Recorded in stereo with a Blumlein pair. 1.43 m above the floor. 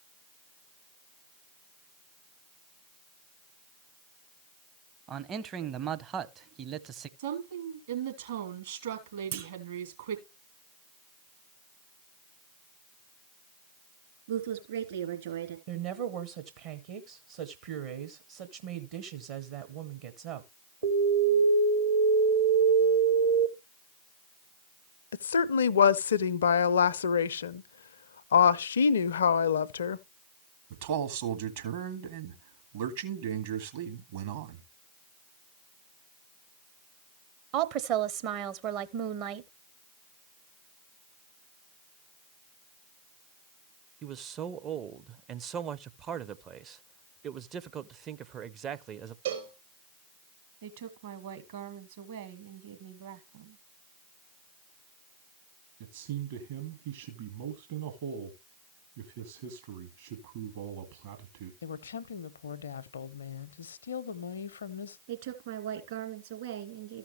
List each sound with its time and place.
5.1 s a man speaking: 30° right, 0.8 m
7.2 s a woman speaking: 60° right, 2.5 m
9.3 s a clunk: 55° right, 2.5 m
14.3 s a woman speaking: 60° right, 3 m
15.7 s a woman speaking: 50° right, 1.1 m
20.8 s an alarm: 70° right, 2 m
25.1 s a woman speaking: 65° left, 0.5 m
30.7 s a man speaking: 55° right, 1.8 m
37.5 s a woman speaking: 40° right, 0.9 m
44.0 s a man speaking: 30° right, 0.6 m
49.2 s a cowbell: 55° right, 4 m
50.6 s a woman speaking: 55° right, 1.8 m
55.8 s a man speaking: 55° right, 1.7 m
61.6 s a woman speaking: 65° left, 0.6 m
65.1 s a woman speaking: 55° right, 2.5 m